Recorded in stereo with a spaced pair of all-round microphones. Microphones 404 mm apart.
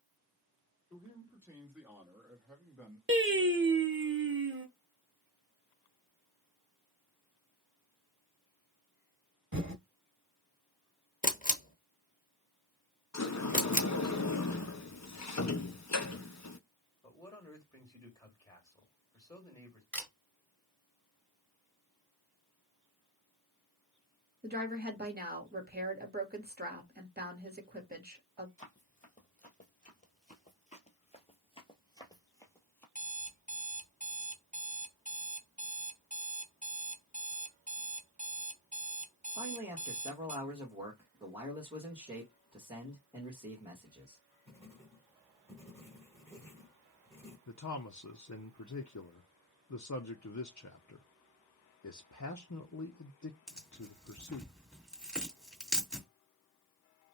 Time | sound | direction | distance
0.9 | a man speaking | 10° right (ahead or behind) | 2.5 m
3.1 | singing | 30° right (ahead or behind) | 0.9 m
9.5 | typing on a keyboard | 50° right (ahead or behind) | 1.2 m
11.2 | a camera shutter | 20° left (ahead or behind) | 0.8 m
13.1 | a sliding door | 45° left (ahead or behind) | 0.7 m
17.0 | a man speaking | 10° left (ahead or behind) | 2 m
19.9 | a camera shutter | 25° right (ahead or behind) | 2.5 m
24.4 | a woman speaking | 25° right (ahead or behind) | 1.6 m
28.6 | running footsteps | 20° left (ahead or behind) | 1.9 m
33.0 | an alarm clock | 20° right (ahead or behind) | 0.7 m
39.4 | a man speaking | 10° right (ahead or behind) | 1.8 m
44.5 | writing | 10° left (ahead or behind) | 2.5 m
47.5 | a man speaking | 45° left (ahead or behind) | 0.7 m
53.5 | tearing paper | centre (ahead or behind) | 2.0 m